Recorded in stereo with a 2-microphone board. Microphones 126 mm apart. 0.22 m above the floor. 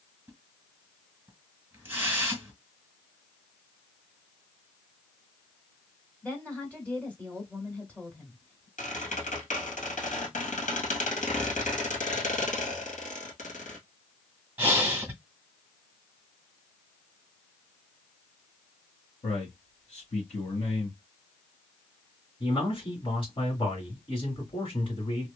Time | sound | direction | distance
0.3 | a splash | 15° right (ahead or behind) | 1.6 m
6.2 | a woman speaking | 10° left (ahead or behind) | 1.4 m
8.8 | a squeak | 80° left | 1.7 m
14.6 | breathing | 15° right (ahead or behind) | 1.6 m
19.2 | a man speaking | 55° left (ahead or behind) | 2.5 m
22.4 | a man speaking | 40° left (ahead or behind) | 2 m